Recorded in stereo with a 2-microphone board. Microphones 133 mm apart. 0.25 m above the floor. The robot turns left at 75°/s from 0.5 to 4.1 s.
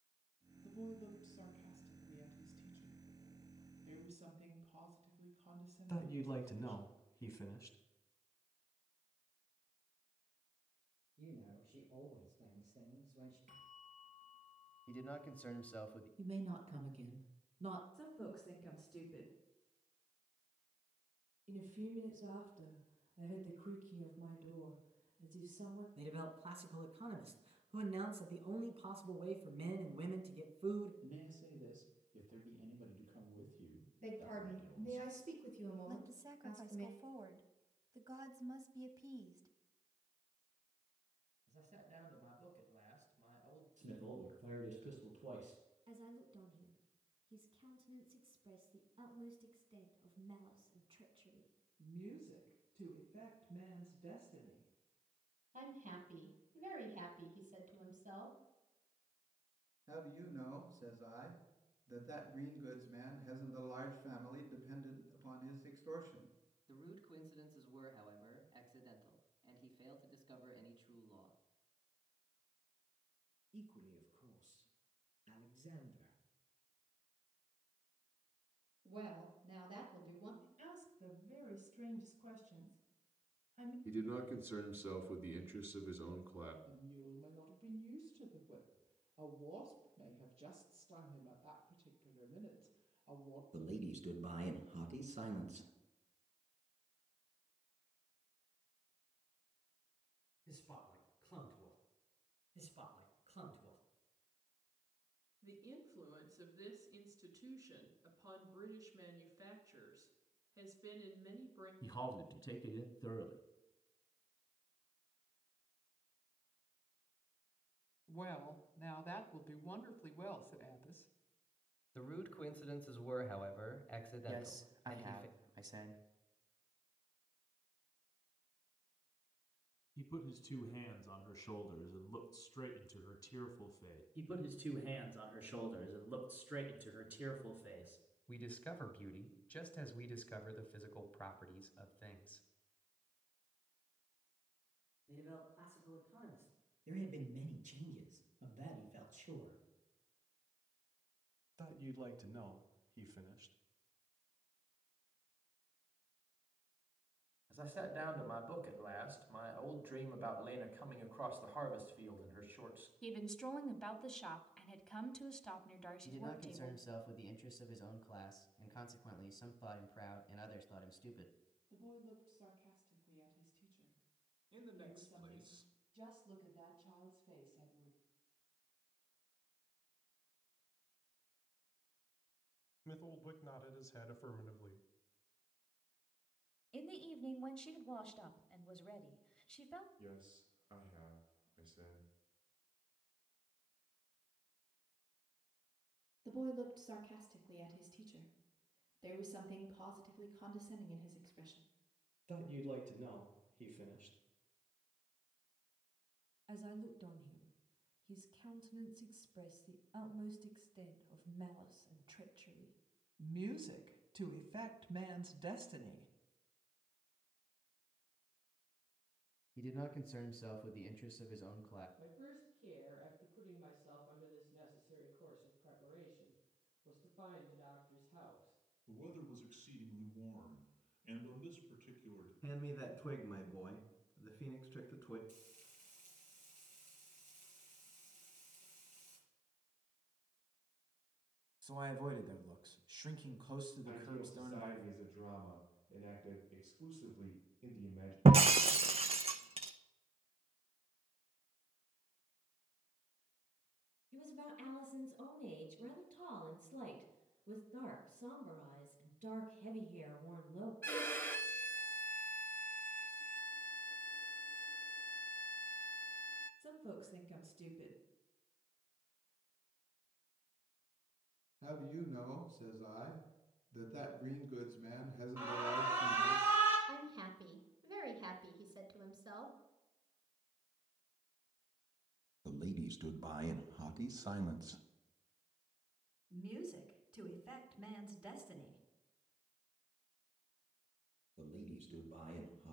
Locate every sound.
0.6 s a woman speaking: 145° left, 2.5 m; by 6.8 s 115° right, 2.5 m
5.9 s a man speaking: 25° left (ahead or behind), 1.8 m
11.2 s a man speaking: 55° right (ahead or behind), 5 m
13.5 s a bell: 70° right (ahead or behind), 2.5 m
14.9 s a man speaking: 10° left (ahead or behind), 0.9 m
16.2 s a woman speaking: 55° right (ahead or behind), 2.5 m
17.9 s a woman speaking: centre (ahead or behind), 2.5 m
21.5 s a woman speaking: 80° right, 6 m
26.0 s a man speaking: 50° right (ahead or behind), 2 m
31.0 s a man speaking: 80° right, 6 m
34.0 s a woman speaking: 70° right (ahead or behind), 5.5 m
35.9 s a woman speaking: 25° right (ahead or behind), 1.2 m
41.5 s a man speaking: 65° right (ahead or behind), 4.5 m
43.8 s a man speaking: 65° right (ahead or behind), 2.5 m
45.9 s a woman speaking: 40° right (ahead or behind), 2.5 m
51.8 s a woman speaking: 75° right (ahead or behind), 4 m
55.5 s a woman speaking: 80° right, 6.5 m
59.9 s a man speaking: 25° right (ahead or behind), 3 m
66.7 s a man speaking: 35° right (ahead or behind), 2.5 m
73.5 s a man speaking: 70° right (ahead or behind), 3.5 m
78.8 s a woman speaking: 35° right (ahead or behind), 5 m
80.4 s a woman speaking: 70° right (ahead or behind), 5 m
83.8 s a man speaking: 20° right (ahead or behind), 2.0 m
86.7 s a woman speaking: 45° right (ahead or behind), 4.5 m
93.5 s a man speaking: 60° right (ahead or behind), 2.5 m
100.5 s a man speaking: 10° left (ahead or behind), 4 m
102.5 s a man speaking: 55° right (ahead or behind), 4 m
105.4 s a woman speaking: 25° right (ahead or behind), 3 m
111.8 s a man speaking: 20° left (ahead or behind), 1.6 m
118.1 s a woman speaking: 15° left (ahead or behind), 1.2 m
122.0 s a man speaking: 10° left (ahead or behind), 1.2 m
124.3 s a man speaking: 30° right (ahead or behind), 1.3 m
130.0 s a man speaking: 30° left (ahead or behind), 1.7 m
134.2 s a man speaking: 10° right (ahead or behind), 3 m
138.3 s a man speaking: 10° left (ahead or behind), 1.5 m
145.1 s a man speaking: 15° right (ahead or behind), 4 m
146.9 s a man speaking: 75° right (ahead or behind), 4.5 m
151.6 s a man speaking: 30° right (ahead or behind), 1.1 m
157.5 s a man speaking: 15° right (ahead or behind), 2 m
163.0 s a woman speaking: 5° left (ahead or behind), 1.1 m
166.1 s a man speaking: 30° left (ahead or behind), 1.5 m
171.7 s a woman speaking: 45° right (ahead or behind), 5.5 m
174.5 s a man speaking: 40° right (ahead or behind), 2.5 m
175.9 s a woman speaking: 40° right (ahead or behind), 6 m
182.8 s a man speaking: 25° left (ahead or behind), 1.1 m
186.7 s a woman speaking: 5° left (ahead or behind), 1.1 m
190.0 s a man speaking: 35° right (ahead or behind), 3.5 m
196.2 s a woman speaking: 30° right (ahead or behind), 4.5 m
202.3 s a man speaking: 65° right (ahead or behind), 4 m
206.5 s a woman speaking: 35° right (ahead or behind), 1.7 m
213.2 s a woman speaking: 40° right (ahead or behind), 1.4 m
219.6 s a man speaking: 20° left (ahead or behind), 1.4 m
222.0 s a woman speaking: 70° right (ahead or behind), 5.5 m
228.9 s a man speaking: 75° right (ahead or behind), 5 m
232.4 s a man speaking: 15° left (ahead or behind), 3.5 m
235.3 s frying: 70° right (ahead or behind), 5.5 m
241.6 s a man speaking: 35° right (ahead or behind), 1.4 m
243.9 s a man speaking: 60° right (ahead or behind), 6 m
248.2 s breaking glass: 45° right (ahead or behind), 0.8 m
254.1 s a woman speaking: 75° right (ahead or behind), 4 m
260.8 s a violin: 15° left (ahead or behind), 0.6 m
266.6 s a woman speaking: 50° right (ahead or behind), 3 m
271.6 s a man speaking: 60° right (ahead or behind), 3 m
275.4 s an alarm: 15° right (ahead or behind), 4 m
276.9 s a woman speaking: 35° right (ahead or behind), 2.5 m
282.4 s a man speaking: 30° right (ahead or behind), 1.1 m
286.3 s a woman speaking: 10° right (ahead or behind), 2.0 m
291.4 s a man speaking: 60° right (ahead or behind), 4 m